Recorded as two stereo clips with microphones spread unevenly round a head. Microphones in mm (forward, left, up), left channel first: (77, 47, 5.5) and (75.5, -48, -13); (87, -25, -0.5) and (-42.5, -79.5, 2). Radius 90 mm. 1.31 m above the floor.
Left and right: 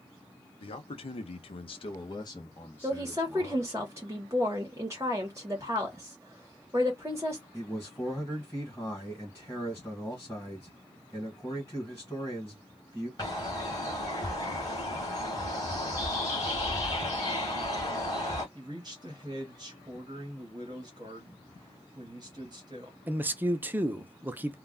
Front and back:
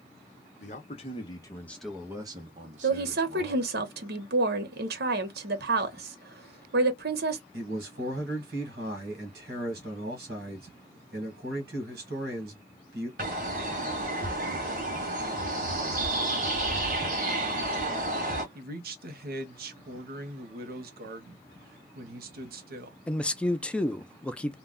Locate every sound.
0.6 s a man speaking: 65° left, 0.9 m; by 3.8 s 170° right, 1.1 m
2.8 s a woman speaking: 170° right, 0.8 m
7.5 s a man speaking: 175° left, 1.2 m
13.2 s a bird: 160° left, 1.1 m
18.6 s a man speaking: 155° right, 0.9 m
23.1 s a man speaking: 55° right, 0.5 m